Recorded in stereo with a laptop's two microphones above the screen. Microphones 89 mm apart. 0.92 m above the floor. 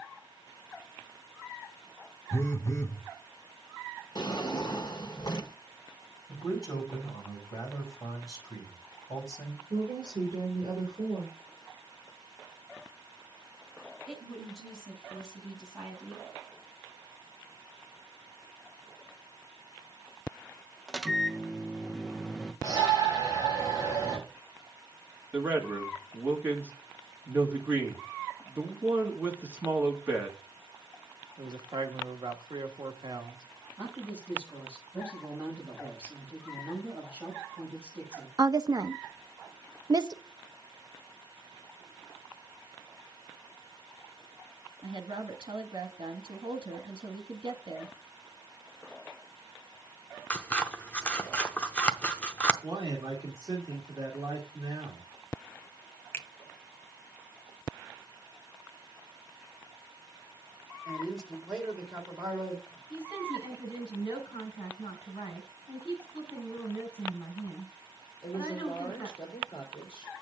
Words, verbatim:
The bridge opened on a rather fine street. Halsing. We'll also join the other four. It wouldn't do, said Felicity decidedly. The red room, Wilkins, no, the green. The one with the small oak bed. It was a fragment of about three or four pounds. After this discourse, Percival mounted the horse and taking a number of sharp-pointed sticks. August ninth. Mister I had Robert telegraph them to hold her until we could get there. Why am I consenting to that life now? An instant later, the capybara... He said he entered into no contract not to write, and keeps slipping little notes into my hand. It was a large double package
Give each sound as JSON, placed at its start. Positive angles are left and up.
{"t": 2.3, "sound": "a phone buzzing", "side_deg": 30, "distance_m": 1.0}
{"t": 4.2, "sound": "a drawer", "side_deg": 55, "distance_m": 1.0}
{"t": 6.3, "sound": "a man speaking", "side_deg": 40, "distance_m": 5.0}
{"t": 9.7, "sound": "a woman speaking", "side_deg": -60, "distance_m": 3.5}
{"t": 14.1, "sound": "a woman speaking", "side_deg": -5, "distance_m": 4.5}
{"t": 20.9, "sound": "a microwave", "side_deg": 0, "distance_m": 0.6}
{"t": 22.6, "sound": "a shout", "side_deg": 40, "distance_m": 5.0}
{"t": 25.3, "sound": "a man speaking", "side_deg": -20, "distance_m": 1.9}
{"t": 31.4, "sound": "a man speaking", "side_deg": -60, "distance_m": 1.2}
{"t": 33.8, "sound": "a man speaking", "side_deg": -15, "distance_m": 6.0}
{"t": 38.4, "sound": "a woman speaking", "side_deg": -50, "distance_m": 0.6}
{"t": 44.8, "sound": "a woman speaking", "side_deg": -65, "distance_m": 1.4}
{"t": 50.3, "sound": "scissors", "side_deg": 15, "distance_m": 0.7}
{"t": 52.6, "sound": "a man speaking", "side_deg": -40, "distance_m": 2.0}
{"t": 56.1, "sound": "a finger snap", "side_deg": 25, "distance_m": 0.6}
{"t": 60.9, "sound": "a man speaking", "side_deg": -5, "distance_m": 3.5}
{"t": 62.9, "sound": "a woman speaking", "side_deg": 55, "distance_m": 4.5}
{"t": 68.2, "sound": "a woman speaking", "side_deg": 60, "distance_m": 3.0}